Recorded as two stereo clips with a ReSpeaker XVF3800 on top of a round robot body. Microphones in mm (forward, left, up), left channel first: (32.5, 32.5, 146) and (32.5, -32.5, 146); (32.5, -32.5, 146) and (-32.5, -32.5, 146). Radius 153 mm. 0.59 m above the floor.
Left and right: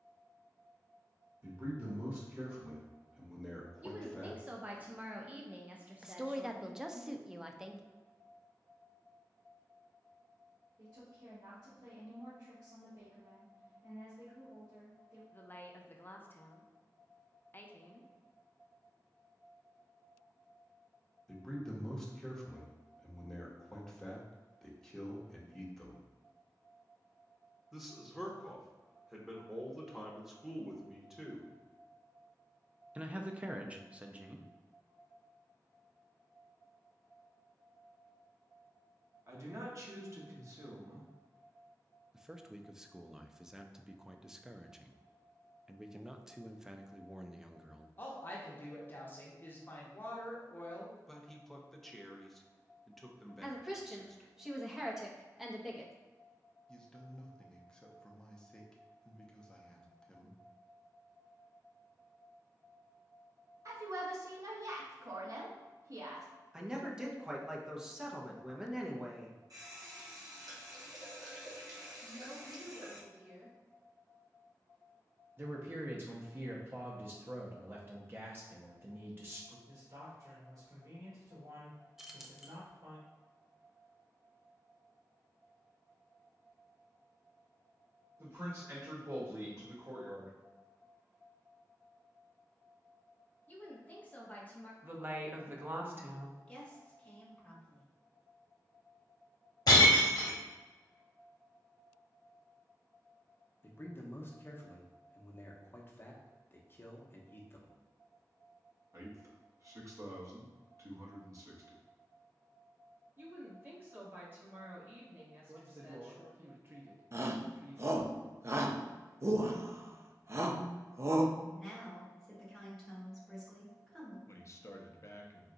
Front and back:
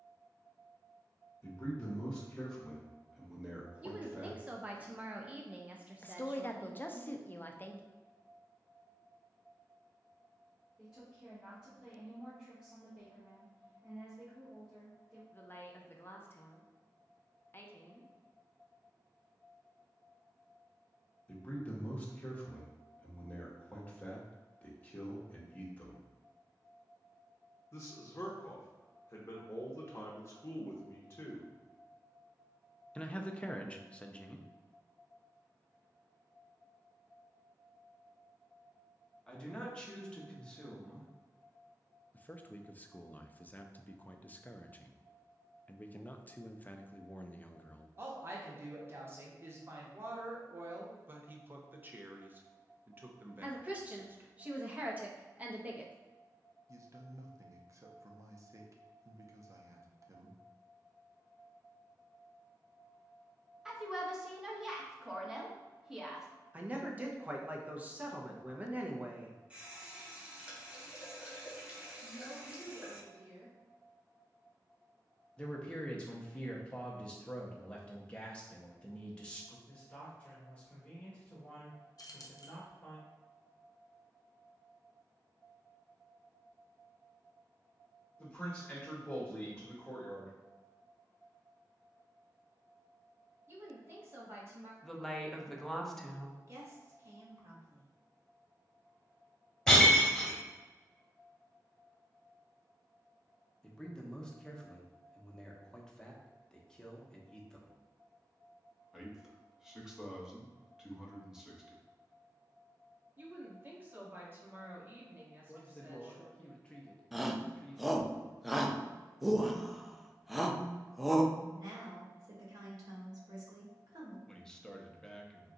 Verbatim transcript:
They breed them most carefully, and when they are You quite wouldn't think fat... so by tomorrow evening, Esther said. A story that will just suit you, I think. They took care not to play any more tricks on the Baker man, and as they grew older, they... The Lay of the Glass Tower. eighteen. They breed them most carefully, and when they are quite fat, they kill and eat them. This Zverkov had been all the time at school with me, too. Can I have the carriage? Said Jane. I do not choose to consume. The first week of school life is apt to be quite discouraging, and we cannot too emphatically warn the young girl. All I can do at Dowsing is find water, oil... But he plucked the cherries and took them back. As a Christian, she was a heretic and a bigot. He has done nothing except for my sake, and because I asked him. Have you ever seen her yet, Coronel? He asked. I never did quite like those settlement women anyway. No, you didn't, dear. There were periods when fear clogged his throat and left him gasping with the need to scream. This doctrine was convenient to one who could not find... The prince entered boldly into the courtyard. You wouldn't think so by tomorrow... The Lay of the Glass Tower. Guests came promptly. They breed them most carefully, and when they are quite fat, they kill and eat them. Height, six thousand two hundred sixty. You wouldn't think so by tomorrow evening, Esther said. Towards the door, he retreated. retreated. Now, said the kind tones briskly, come. When he started back and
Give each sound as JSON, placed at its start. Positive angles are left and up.
{"t": 1.4, "sound": "a man speaking", "azimuth_deg": -60, "distance_m": 1.8}
{"t": 3.8, "sound": "a woman speaking", "azimuth_deg": -130, "distance_m": 0.6}
{"t": 6.0, "sound": "a woman speaking", "azimuth_deg": -20, "distance_m": 0.6}
{"t": 10.8, "sound": "a woman speaking", "azimuth_deg": -105, "distance_m": 1.7}
{"t": 15.3, "sound": "a woman speaking", "azimuth_deg": 40, "distance_m": 0.8}
{"t": 21.3, "sound": "a man speaking", "azimuth_deg": 15, "distance_m": 1.1}
{"t": 27.7, "sound": "a man speaking", "azimuth_deg": -15, "distance_m": 1.0}
{"t": 33.0, "sound": "a man speaking", "azimuth_deg": -50, "distance_m": 0.7}
{"t": 39.3, "sound": "a man speaking", "azimuth_deg": -75, "distance_m": 1.3}
{"t": 42.1, "sound": "a man speaking", "azimuth_deg": -20, "distance_m": 0.6}
{"t": 48.0, "sound": "a woman speaking", "azimuth_deg": 140, "distance_m": 0.9}
{"t": 51.1, "sound": "a man speaking", "azimuth_deg": 175, "distance_m": 0.8}
{"t": 53.4, "sound": "a woman speaking", "azimuth_deg": -165, "distance_m": 1.0}
{"t": 56.7, "sound": "a man speaking", "azimuth_deg": 165, "distance_m": 0.8}
{"t": 63.6, "sound": "a woman speaking", "azimuth_deg": -100, "distance_m": 1.3}
{"t": 66.5, "sound": "a man speaking", "azimuth_deg": -155, "distance_m": 0.9}
{"t": 69.5, "sound": "a running tap", "azimuth_deg": -110, "distance_m": 1.3}
{"t": 72.0, "sound": "a woman speaking", "azimuth_deg": -150, "distance_m": 1.5}
{"t": 75.4, "sound": "a man speaking", "azimuth_deg": -65, "distance_m": 0.8}
{"t": 79.7, "sound": "a man speaking", "azimuth_deg": -70, "distance_m": 1.8}
{"t": 82.0, "sound": "keys jangling", "azimuth_deg": -5, "distance_m": 0.8}
{"t": 88.2, "sound": "a man speaking", "azimuth_deg": -70, "distance_m": 1.8}
{"t": 93.5, "sound": "a woman speaking", "azimuth_deg": 145, "distance_m": 1.5}
{"t": 94.8, "sound": "a woman speaking", "azimuth_deg": -80, "distance_m": 0.9}
{"t": 96.4, "sound": "a woman speaking", "azimuth_deg": 160, "distance_m": 1.6}
{"t": 99.7, "sound": "breaking glass", "azimuth_deg": 80, "distance_m": 0.9}
{"t": 103.6, "sound": "a man speaking", "azimuth_deg": 70, "distance_m": 0.9}
{"t": 108.9, "sound": "a man speaking", "azimuth_deg": -100, "distance_m": 1.3}
{"t": 113.2, "sound": "a woman speaking", "azimuth_deg": -135, "distance_m": 1.5}
{"t": 115.5, "sound": "a man speaking", "azimuth_deg": -65, "distance_m": 0.8}
{"t": 117.1, "sound": "a shout", "azimuth_deg": -95, "distance_m": 0.7}
{"t": 121.5, "sound": "a woman speaking", "azimuth_deg": 180, "distance_m": 1.8}
{"t": 124.3, "sound": "a man speaking", "azimuth_deg": 75, "distance_m": 0.7}